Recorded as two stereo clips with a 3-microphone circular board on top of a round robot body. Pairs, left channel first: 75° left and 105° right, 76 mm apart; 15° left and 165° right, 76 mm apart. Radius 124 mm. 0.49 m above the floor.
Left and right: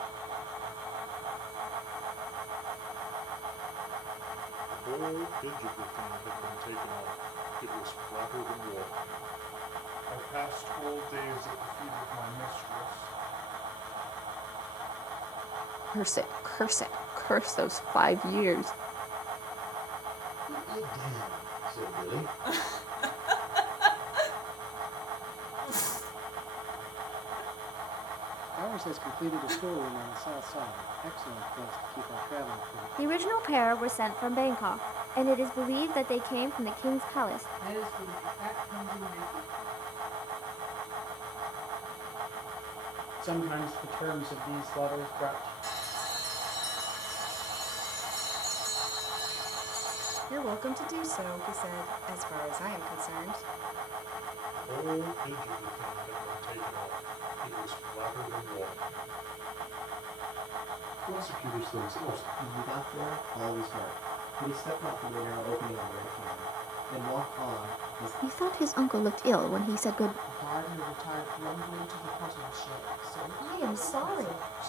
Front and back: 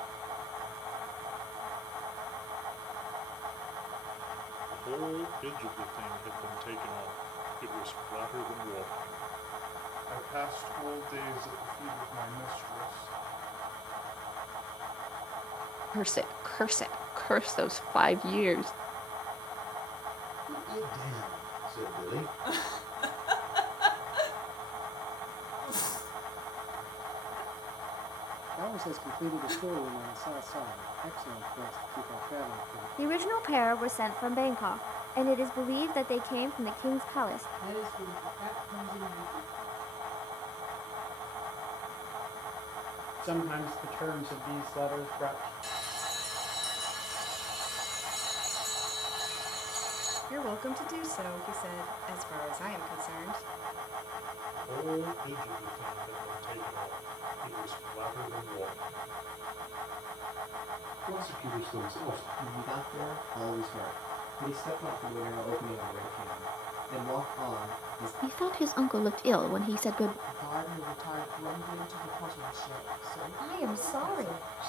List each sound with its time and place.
4.7 s a man speaking: 95° left, 2.0 m
10.1 s a man speaking: 130° left, 4 m
15.9 s a woman speaking: 85° left, 0.8 m
20.5 s a man speaking: 55° left, 7 m
22.4 s a giggle: 40° left, 1.7 m
28.6 s a man speaking: straight behind, 1.0 m
33.0 s a woman speaking: 45° left, 0.7 m
37.6 s a woman speaking: 145° left, 5 m
43.2 s a man speaking: 80° left, 2.5 m
45.6 s a bell: 110° left, 3 m
50.3 s a woman speaking: 65° right, 1.5 m
54.5 s a man speaking: 45° left, 4 m
61.0 s a man speaking: 130° left, 7 m
62.4 s a man speaking: 100° left, 4.5 m
68.2 s a woman speaking: 70° left, 0.8 m
70.3 s a woman speaking: 45° left, 5.5 m
73.4 s a woman speaking: 125° left, 3 m